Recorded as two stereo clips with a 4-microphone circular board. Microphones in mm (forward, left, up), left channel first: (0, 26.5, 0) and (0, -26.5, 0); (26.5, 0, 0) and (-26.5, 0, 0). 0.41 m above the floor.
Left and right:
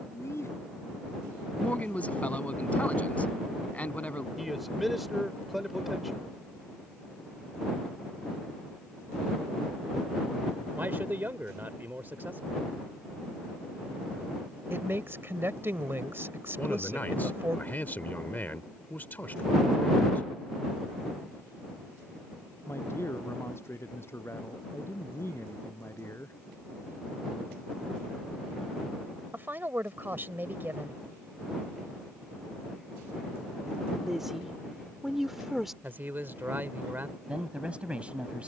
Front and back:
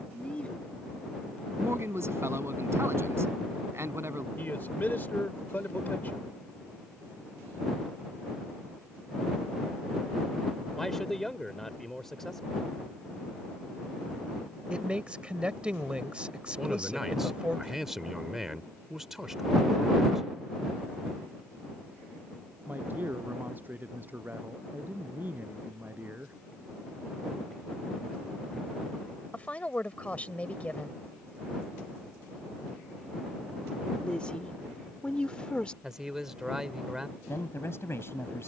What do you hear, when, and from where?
0.1 s a woman speaking: 65° left
1.6 s a man speaking: 150° left
4.4 s a man speaking: straight ahead
10.8 s a man speaking: 80° right
14.7 s a man speaking: 115° right
16.6 s a man speaking: 105° left
22.7 s a man speaking: 130° left
29.3 s a woman speaking: 55° right
34.0 s a woman speaking: 15° right
35.8 s a man speaking: 105° right
37.3 s a man speaking: 25° right